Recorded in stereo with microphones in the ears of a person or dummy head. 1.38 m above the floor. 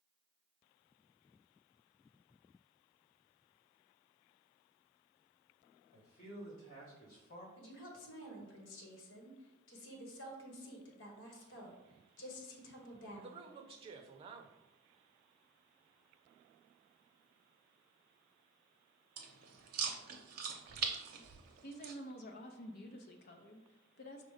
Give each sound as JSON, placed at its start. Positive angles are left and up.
{"t": 5.9, "sound": "a man speaking", "side_deg": 50, "distance_m": 2.0}
{"t": 7.6, "sound": "a woman speaking", "side_deg": 65, "distance_m": 1.3}
{"t": 13.2, "sound": "a man speaking", "side_deg": -30, "distance_m": 0.6}
{"t": 19.2, "sound": "chewing", "side_deg": -55, "distance_m": 0.7}
{"t": 21.6, "sound": "a woman speaking", "side_deg": 55, "distance_m": 0.6}